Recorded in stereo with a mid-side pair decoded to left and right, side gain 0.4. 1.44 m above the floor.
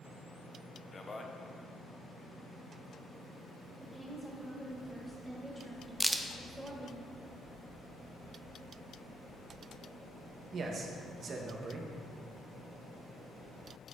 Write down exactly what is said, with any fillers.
Stand by. The kings of Hungary first then returned, absorbing. Yes, said Nobry.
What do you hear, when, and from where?
0.9 s a man speaking: 35° left, 1.2 m
3.8 s a woman speaking: 5° left, 2.5 m
6.0 s a crack: 5° right, 0.7 m
10.5 s a man speaking: 55° right, 1.3 m